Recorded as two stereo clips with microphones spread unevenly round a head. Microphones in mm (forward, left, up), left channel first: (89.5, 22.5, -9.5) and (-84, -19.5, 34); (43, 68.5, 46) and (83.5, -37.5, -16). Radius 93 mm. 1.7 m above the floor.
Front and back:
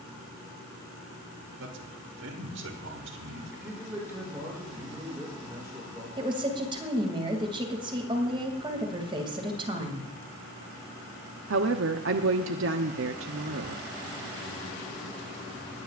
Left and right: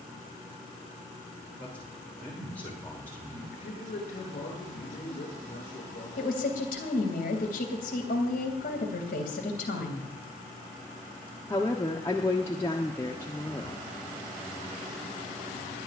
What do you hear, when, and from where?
1.6 s a man speaking: 175° right, 2.5 m
3.5 s a man speaking: 115° left, 7.5 m
6.2 s a woman speaking: 125° left, 2.5 m
11.5 s a woman speaking: straight behind, 0.8 m